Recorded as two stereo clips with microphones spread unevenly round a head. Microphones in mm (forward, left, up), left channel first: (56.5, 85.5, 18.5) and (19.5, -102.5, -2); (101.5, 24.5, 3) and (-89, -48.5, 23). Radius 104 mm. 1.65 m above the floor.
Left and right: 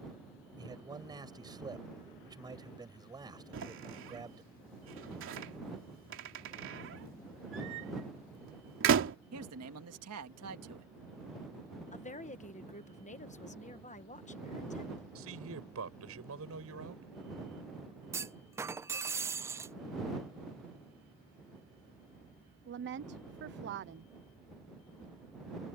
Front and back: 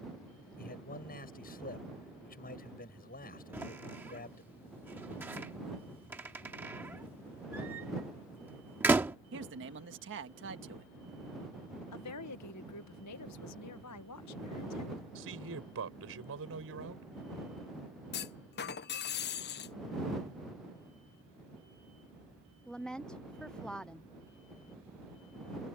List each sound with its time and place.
0.6 s a man speaking: 30° right
3.5 s a door slam: 80° right
9.3 s a man speaking: 125° right
11.9 s a woman speaking: 25° left
15.2 s a woman speaking: 135° right
18.1 s a clunk: 25° right
22.7 s a woman speaking: 65° right